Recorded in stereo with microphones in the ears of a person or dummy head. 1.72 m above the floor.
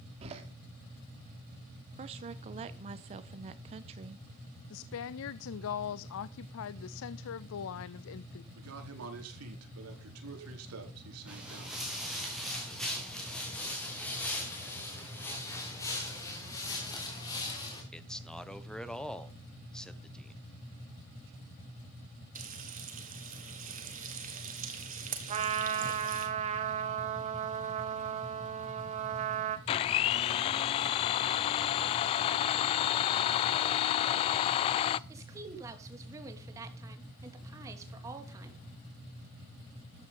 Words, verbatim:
First recollect myself in that country. The Spaniards and Gauls occupied the center of the line of infantry. We got him on his feet, but after two or three steps, he sank down. It's not over at all, said the dean. His clean blouse was ruined for that time, and the pies for all time.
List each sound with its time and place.
0.2 s a door slam: 35° right (ahead or behind), 3 m
2.0 s a woman speaking: 35° right (ahead or behind), 0.9 m
4.7 s a woman speaking: 75° left (ahead or behind), 0.6 m
8.6 s a man speaking: 85° right, 4.5 m
11.3 s footsteps: 5° right (ahead or behind), 5 m; by 17.8 s 25° left (ahead or behind), 6.5 m
17.9 s a man speaking: 5° left (ahead or behind), 1.1 m
22.4 s frying: 40° right (ahead or behind), 1.7 m
25.3 s a trumpet: 35° right (ahead or behind), 1.6 m
29.7 s a blender: 30° left (ahead or behind), 0.5 m
35.1 s a woman speaking: 20° right (ahead or behind), 3 m